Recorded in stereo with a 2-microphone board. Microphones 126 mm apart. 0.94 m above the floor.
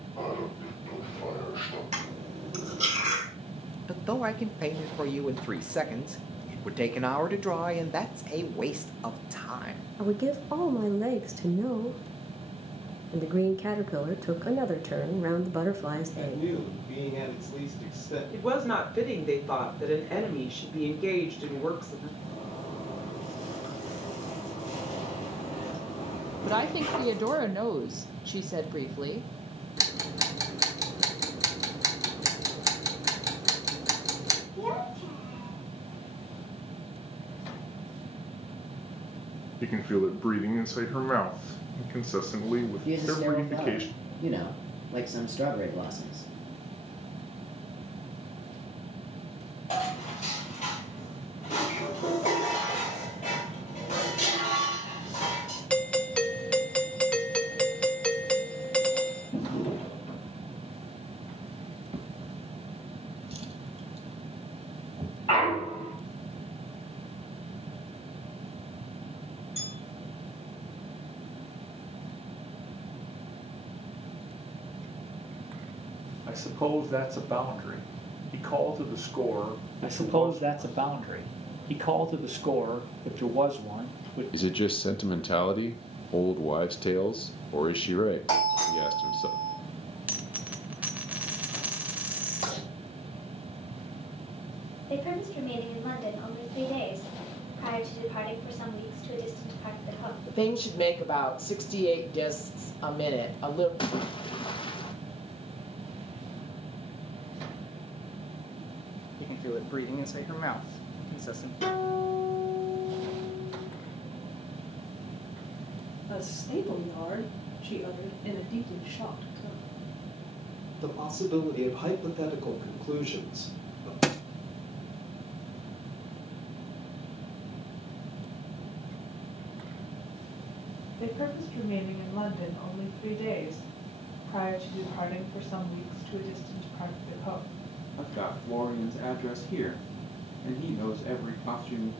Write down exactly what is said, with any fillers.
Though I can paint it for you in three seconds, it would take an hour to dry, and that's a waste of time. I would give all my legs to know. And the green caterpillar took another turn round the butterfly's head. At noon, being at its least extent. It was not fitting, they thought, that an enemy should be engaged in works of... But I think Theodora knows, she said briefly. You can feel it breathing inside her mouth, inconsistently with every indication. You know, like some strawberry blossoms. I suppose that's a boundary. He called to the score. I suppose that's a boundary. He called to the score, if there was one. Is it just sentimentality, old wives' tales, or is she right? He asked himself. They purposed remaining in London only three days, prior to departing for some weeks to a distant part of the hub. The thing should make about sixty-eight discs a minute, a little... Feel it breathing inside her mouth. Incessant. A stable yard, she uttered in a deeply shocked tone. The possibility of hypothetical conclusions. They purposed remaining in London only three days, prior to departing for some weeks to a distant part of the coast. I've got Florian's address here, and he knows every costume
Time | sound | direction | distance
0.1 | laughter | 45° left (ahead or behind) | 4.5 m
1.9 | cutlery clinking | 70° right (ahead or behind) | 1.8 m
3.9 | a man speaking | 10° right (ahead or behind) | 0.8 m
10.0 | a woman speaking | 20° right (ahead or behind) | 0.9 m
16.2 | a man speaking | 65° left (ahead or behind) | 2.5 m
18.3 | a woman speaking | 5° left (ahead or behind) | 3 m
22.2 | a zipper | 85° left | 2 m
26.4 | a woman speaking | 35° right (ahead or behind) | 0.6 m
29.8 | ticking | 30° right (ahead or behind) | 1.0 m
34.6 | a child speaking | 5° left (ahead or behind) | 2 m
39.6 | a man speaking | 10° left (ahead or behind) | 0.8 m
42.9 | a man speaking | 75° right (ahead or behind) | 1.1 m
49.7 | dishes clattering | 90° left | 2.5 m
55.7 | a doorbell | 10° left (ahead or behind) | 0.6 m
59.3 | a drawer | 55° left (ahead or behind) | 3.5 m
61.9 | a drawer | 50° right (ahead or behind) | 1.0 m
65.3 | a clunk | 40° left (ahead or behind) | 5.5 m
69.6 | a bell | 60° left (ahead or behind) | 2.5 m
76.3 | a man speaking | 25° right (ahead or behind) | 1.6 m
79.8 | a man speaking | 70° right (ahead or behind) | 1.2 m
84.3 | a man speaking | 45° left (ahead or behind) | 0.7 m
88.3 | a doorbell | 45° left (ahead or behind) | 4.5 m
90.1 | a dropped coin | 10° right (ahead or behind) | 0.7 m
92.4 | writing | 80° left | 5 m
94.9 | a woman speaking | 45° left (ahead or behind) | 5 m
100.3 | a woman speaking | 45° left (ahead or behind) | 1.1 m
103.8 | a splash | 45° left (ahead or behind) | 0.6 m
109.2 | a man speaking | 35° left (ahead or behind) | 0.7 m
111.6 | a guitar | 75° left (ahead or behind) | 4.5 m
116.1 | a woman speaking | 75° left (ahead or behind) | 3 m
120.8 | a man speaking | 55° right (ahead or behind) | 2 m
124.0 | a thud | centre (ahead or behind) | 0.5 m
131.0 | a woman speaking | 55° left (ahead or behind) | 4 m
138.0 | a man speaking | 65° left (ahead or behind) | 2.0 m